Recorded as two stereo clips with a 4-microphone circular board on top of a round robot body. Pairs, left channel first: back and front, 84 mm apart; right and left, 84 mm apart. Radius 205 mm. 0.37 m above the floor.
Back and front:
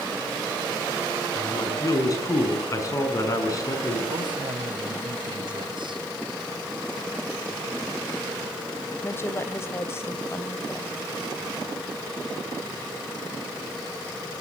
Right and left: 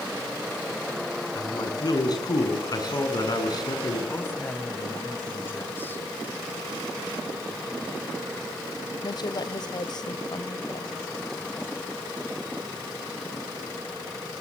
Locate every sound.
1.4 s a man speaking: 130° right, 6.5 m
4.1 s a man speaking: 25° right, 4 m
9.0 s a woman speaking: 120° right, 2.5 m